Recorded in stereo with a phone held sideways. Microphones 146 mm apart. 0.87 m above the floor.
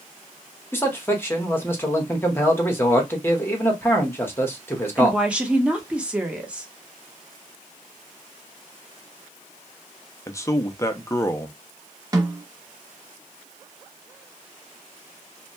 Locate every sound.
0.7 s a man speaking: 15° left (ahead or behind), 0.9 m
5.0 s a woman speaking: 10° right (ahead or behind), 0.8 m
10.3 s a man speaking: 20° left (ahead or behind), 0.5 m
12.1 s a snare drum: 25° right (ahead or behind), 1.1 m